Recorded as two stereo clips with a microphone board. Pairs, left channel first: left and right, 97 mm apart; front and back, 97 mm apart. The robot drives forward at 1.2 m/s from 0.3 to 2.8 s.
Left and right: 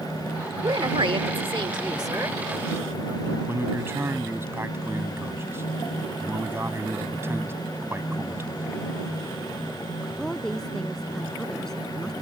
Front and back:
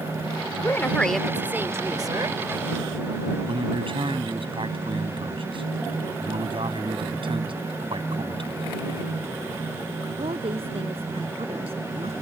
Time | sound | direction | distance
0.6 | a woman speaking | 55° right | ?
3.5 | a man speaking | 155° right | ?
10.2 | a woman speaking | 175° left | ?